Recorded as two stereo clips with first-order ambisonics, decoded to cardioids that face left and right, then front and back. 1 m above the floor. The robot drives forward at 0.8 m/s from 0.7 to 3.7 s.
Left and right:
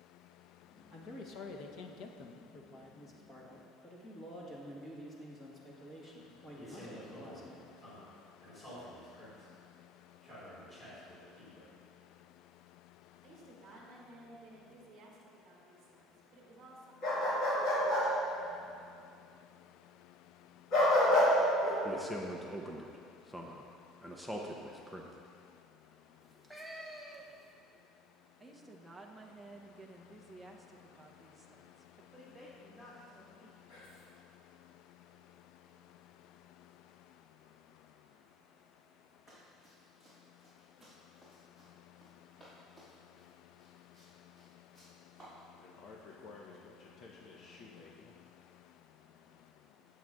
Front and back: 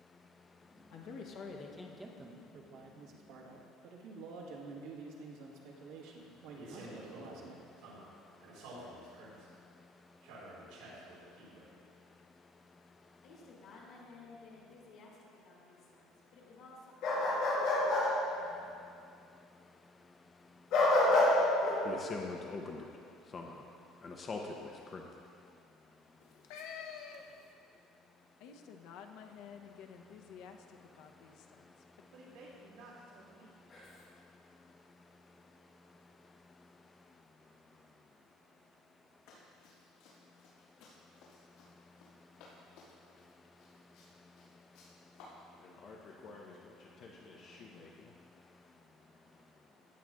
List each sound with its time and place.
0.9 s a man speaking: 30° left, 1.0 m; by 7.5 s 160° left, 1.6 m
6.5 s a man speaking: 160° left, 3.5 m
13.2 s a woman speaking: 35° right, 1.7 m
17.0 s a dog barking: 40° left, 3.5 m
21.9 s a man speaking: 5° left, 0.5 m
26.2 s a cat meowing: straight ahead, 0.9 m
28.4 s a woman speaking: 5° right, 0.7 m
32.1 s a woman speaking: 165° left, 2 m
33.7 s whispering: 60° left, 3 m
39.3 s running footsteps: 15° left, 3.5 m; by 45.3 s 5° left, 6.5 m
45.6 s a man speaking: 45° left, 0.7 m